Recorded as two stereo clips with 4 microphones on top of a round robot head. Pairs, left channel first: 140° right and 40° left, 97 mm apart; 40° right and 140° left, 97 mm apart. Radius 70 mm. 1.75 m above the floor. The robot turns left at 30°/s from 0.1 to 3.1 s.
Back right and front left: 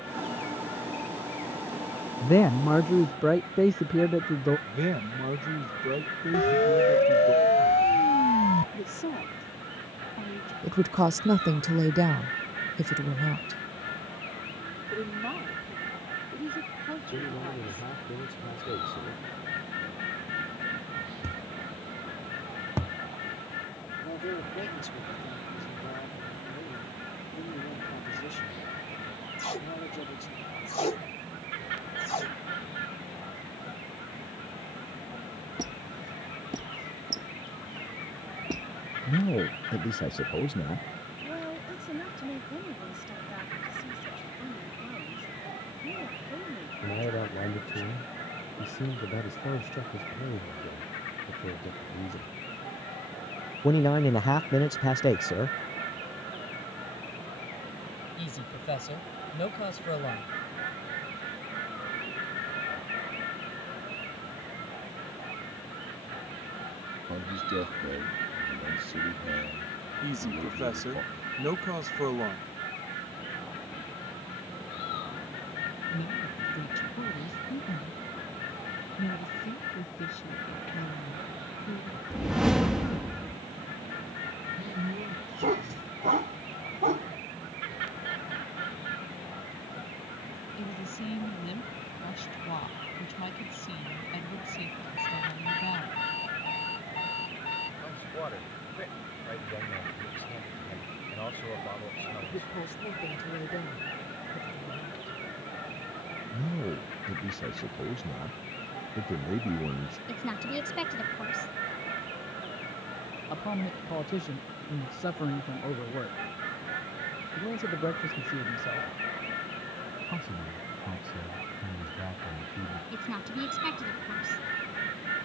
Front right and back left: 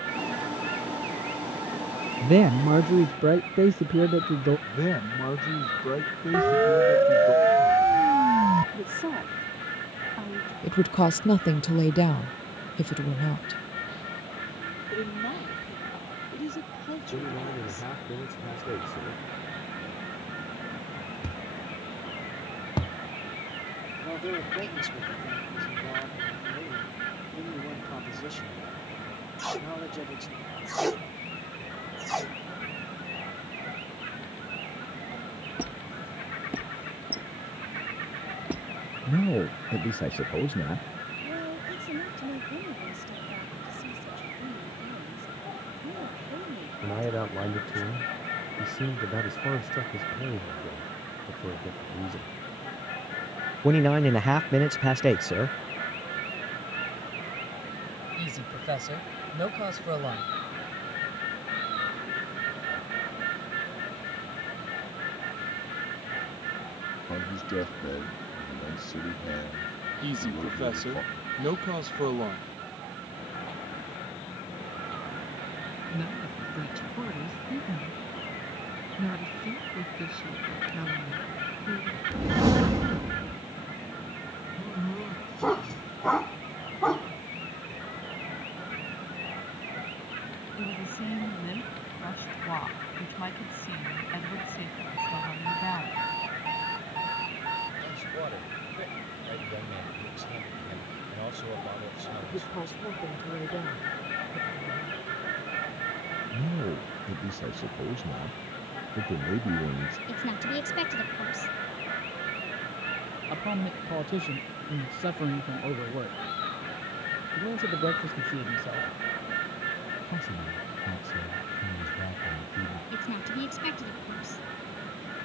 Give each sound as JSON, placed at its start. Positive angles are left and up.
{"t": 2.2, "sound": "a man speaking", "azimuth_deg": 160}
{"t": 4.7, "sound": "a man speaking", "azimuth_deg": 15}
{"t": 6.3, "sound": "a siren", "azimuth_deg": -150}
{"t": 8.7, "sound": "a woman speaking", "azimuth_deg": -150}
{"t": 10.6, "sound": "a woman speaking", "azimuth_deg": -15}
{"t": 14.9, "sound": "a woman speaking", "azimuth_deg": -35}
{"t": 17.1, "sound": "a man speaking", "azimuth_deg": -105}
{"t": 21.2, "sound": "a thud", "azimuth_deg": -15}
{"t": 24.0, "sound": "a man speaking", "azimuth_deg": -125}
{"t": 29.4, "sound": "tape being pulled", "azimuth_deg": -130}
{"t": 35.6, "sound": "a squeak", "azimuth_deg": 70}
{"t": 39.1, "sound": "a man speaking", "azimuth_deg": -110}
{"t": 41.2, "sound": "a woman speaking", "azimuth_deg": 120}
{"t": 46.8, "sound": "a man speaking", "azimuth_deg": -135}
{"t": 53.6, "sound": "a man speaking", "azimuth_deg": -135}
{"t": 58.2, "sound": "a man speaking", "azimuth_deg": -170}
{"t": 67.1, "sound": "a man speaking", "azimuth_deg": 10}
{"t": 70.0, "sound": "a man speaking", "azimuth_deg": 100}
{"t": 75.9, "sound": "a woman speaking", "azimuth_deg": -140}
{"t": 82.1, "sound": "a whoosh", "azimuth_deg": 120}
{"t": 84.6, "sound": "a dog barking", "azimuth_deg": 45}
{"t": 90.6, "sound": "a woman speaking", "azimuth_deg": -110}
{"t": 95.0, "sound": "an alarm clock", "azimuth_deg": -160}
{"t": 97.8, "sound": "a man speaking", "azimuth_deg": 145}
{"t": 102.2, "sound": "a woman speaking", "azimuth_deg": -115}
{"t": 106.3, "sound": "a man speaking", "azimuth_deg": 125}
{"t": 110.1, "sound": "a woman speaking", "azimuth_deg": -60}
{"t": 113.3, "sound": "a man speaking", "azimuth_deg": 170}
{"t": 120.1, "sound": "a man speaking", "azimuth_deg": -40}
{"t": 122.9, "sound": "a woman speaking", "azimuth_deg": -40}